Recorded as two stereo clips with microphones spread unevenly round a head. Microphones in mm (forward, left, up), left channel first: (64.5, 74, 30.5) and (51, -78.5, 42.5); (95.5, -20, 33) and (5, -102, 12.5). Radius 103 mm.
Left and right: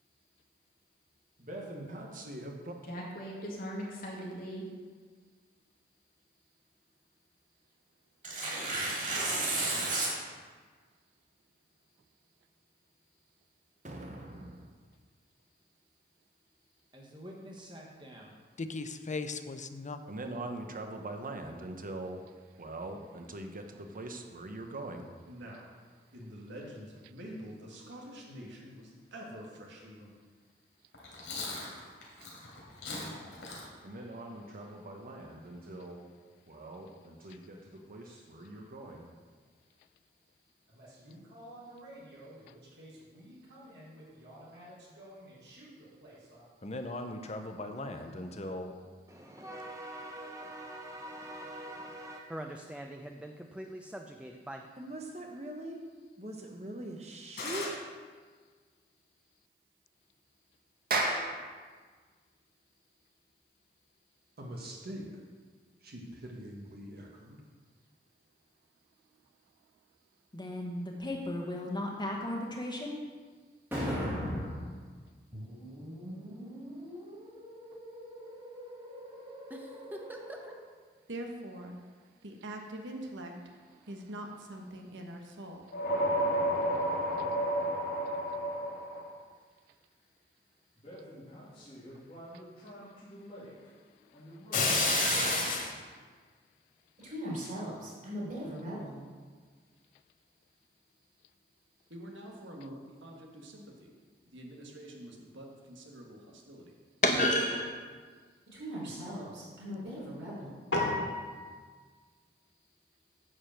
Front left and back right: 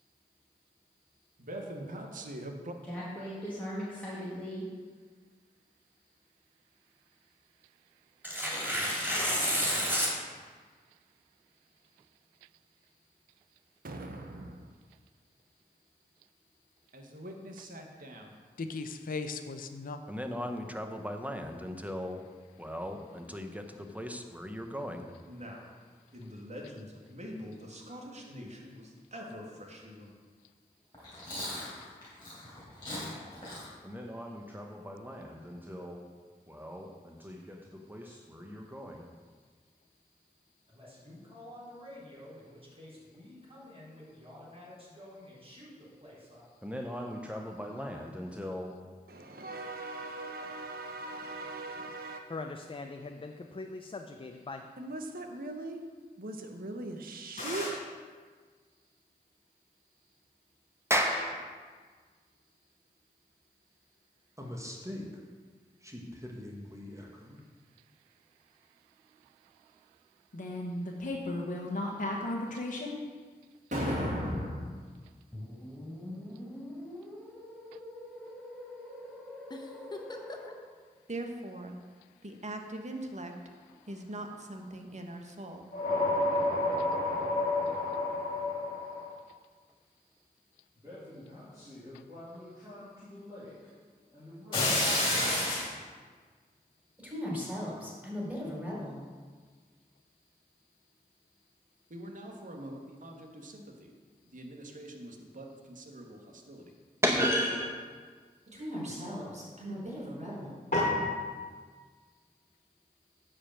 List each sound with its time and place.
1.4 s a man speaking: 150° right, 1.6 m; by 2.7 s 135° right, 1.0 m
2.8 s a woman speaking: 125° left, 2 m
8.2 s tearing paper: 60° right, 3.5 m
13.8 s an explosion: 150° right, 0.6 m
16.9 s a man speaking: 165° right, 1.2 m
18.6 s a woman speaking: 40° left, 0.7 m
20.1 s a man speaking: 60° right, 1.1 m
25.3 s a man speaking: 110° right, 2 m
30.9 s chewing: 110° left, 2.5 m
33.8 s a man speaking: 60° right, 1.1 m
40.7 s a man speaking: 95° right, 4.5 m
46.6 s a man speaking: 140° left, 0.6 m
49.1 s a bell: 170° right, 0.5 m
52.3 s a man speaking: 10° right, 0.7 m
54.8 s a woman speaking: 155° right, 0.9 m
57.4 s a gunshot: 80° left, 2 m
60.9 s a clap: 65° right, 1.4 m
64.4 s a man speaking: 70° right, 1.6 m
70.3 s a woman speaking: 25° left, 1.2 m
73.7 s an explosion: 175° right, 2.5 m
75.3 s a whoosh: 40° right, 3 m
79.5 s a giggle: 15° right, 1.3 m
81.1 s a woman speaking: 105° right, 1.2 m
85.7 s a whoosh: 80° left, 3 m
90.8 s a man speaking: 145° left, 2 m
94.5 s breaking glass: 70° left, 1.4 m
97.0 s a woman speaking: 60° right, 4.5 m
101.9 s a man speaking: 120° right, 1.4 m
107.0 s a clunk: 140° left, 0.6 m
108.5 s a woman speaking: 110° right, 5.5 m
110.7 s a piano: 90° left, 1.7 m